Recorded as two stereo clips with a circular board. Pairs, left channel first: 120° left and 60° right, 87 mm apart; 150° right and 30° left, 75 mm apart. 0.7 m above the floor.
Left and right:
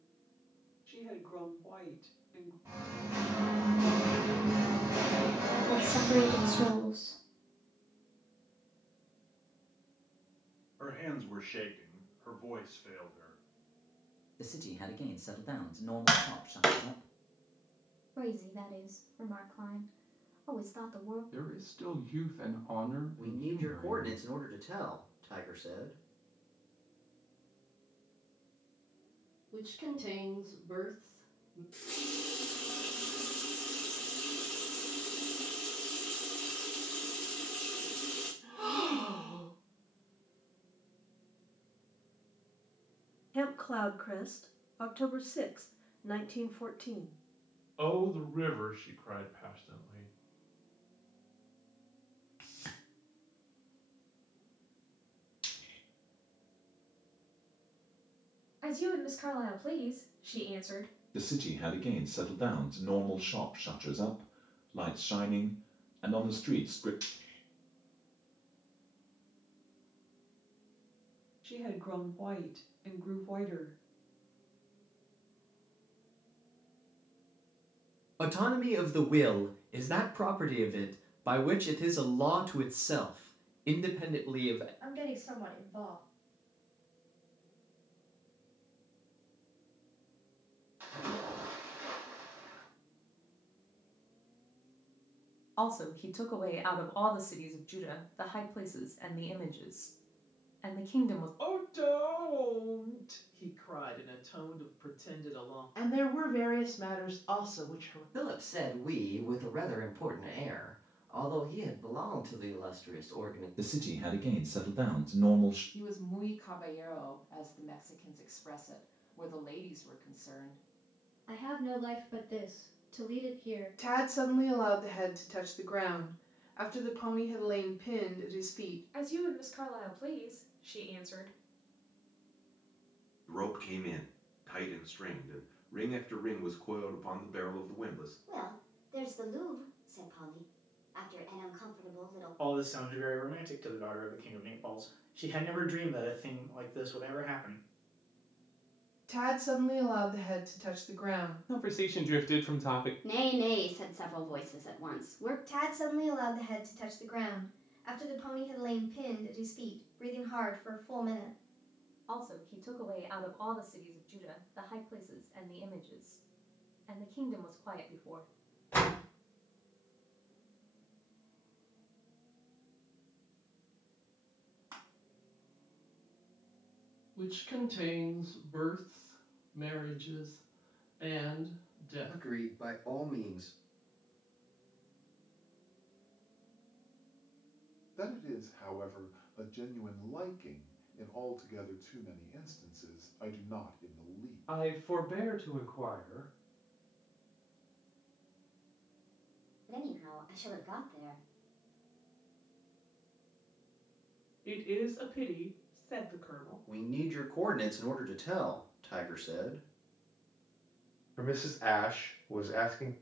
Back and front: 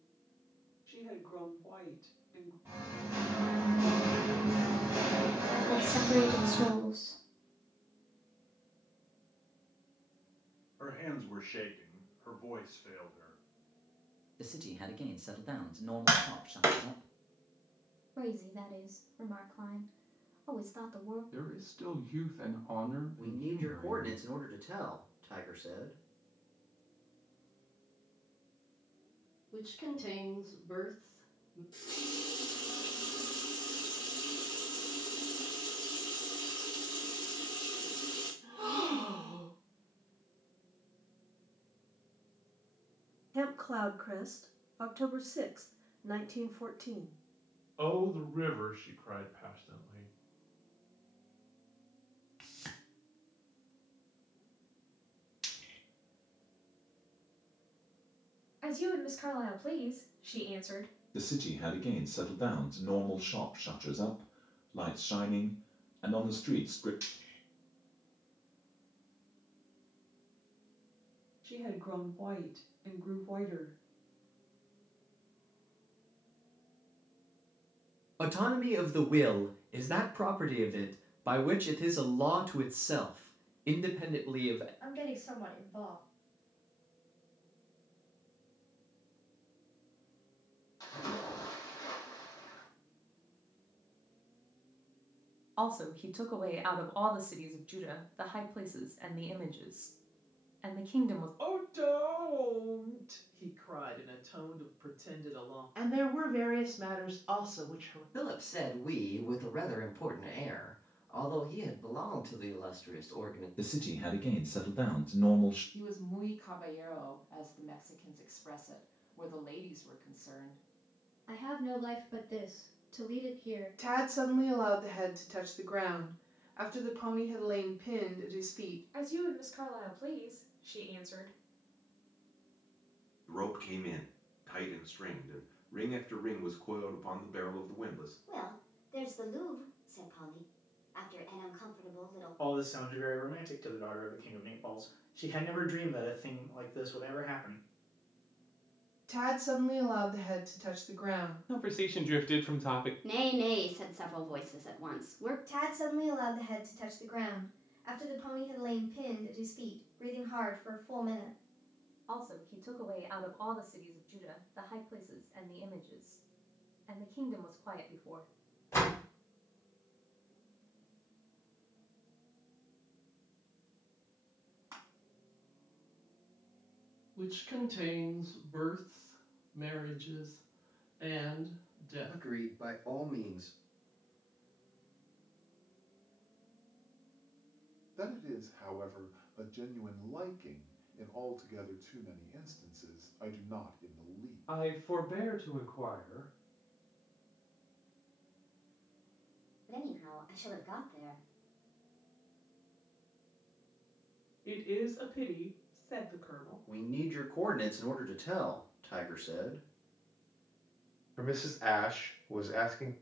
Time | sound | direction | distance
0.9 | a woman speaking | straight behind | 1.1 m
2.6 | singing | 15° right | 1.5 m
5.7 | a woman speaking | 5° right | 0.9 m
10.8 | a man speaking | 160° right | 1.4 m
14.4 | a man speaking | 100° left | 0.6 m
16.1 | tapping | 35° left | 0.5 m
18.2 | a woman speaking | 10° right | 0.8 m
21.3 | a man speaking | 15° right | 1.7 m
23.2 | a man speaking | 30° right | 0.9 m
29.5 | a woman speaking | 75° right | 1.1 m
31.7 | a running tap | 160° right | 0.9 m
38.4 | a gasp | 20° left | 0.9 m
43.3 | a woman speaking | 55° left | 0.7 m
47.8 | a man speaking | 10° left | 1.1 m
52.4 | a whoosh | 130° left | 0.5 m
55.4 | frying | 120° left | 0.5 m
58.6 | a woman speaking | 80° right | 1.5 m
61.1 | a man speaking | 135° right | 0.8 m
67.0 | frying | 20° right | 1.3 m
71.4 | a woman speaking | 25° left | 1.1 m
78.2 | a man speaking | 15° right | 0.6 m
84.8 | a woman speaking | 85° right | 1.5 m
90.8 | a splash | 120° right | 0.8 m
95.6 | a woman speaking | 90° left | 0.6 m
101.4 | a woman speaking | 75° left | 1.0 m
105.8 | a woman speaking | 95° left | 0.8 m
108.1 | a woman speaking | 105° right | 1.7 m
113.6 | a man speaking | 90° right | 0.5 m
115.7 | a woman speaking | 160° left | 1.2 m
121.3 | a woman speaking | 10° right | 1.7 m
123.8 | a woman speaking | 75° left | 0.8 m
128.9 | a woman speaking | 20° left | 1.0 m
133.3 | a man speaking | straight behind | 0.9 m
138.3 | a woman speaking | 100° right | 1.4 m
142.4 | a man speaking | 130° right | 1.0 m
149.1 | a woman speaking | 15° right | 1.7 m
151.5 | a man speaking | 145° left | 0.5 m
153.0 | a woman speaking | 110° left | 0.7 m
155.5 | a woman speaking | 35° left | 1.1 m
162.1 | a woman speaking | 15° right | 0.7 m
168.7 | a door slam | 175° left | 0.8 m
174.7 | crushing | 15° right | 1.7 m
177.2 | a woman speaking | 5° right | 1.5 m
182.1 | a man speaking | 35° left | 1.0 m
188.0 | a man speaking | 70° left | 0.7 m
194.5 | a man speaking | 170° right | 0.7 m
199.7 | a woman speaking | 105° right | 1.2 m
204.4 | a woman speaking | straight behind | 1.1 m
206.7 | a man speaking | 155° right | 1.1 m
211.2 | a man speaking | 135° left | 0.8 m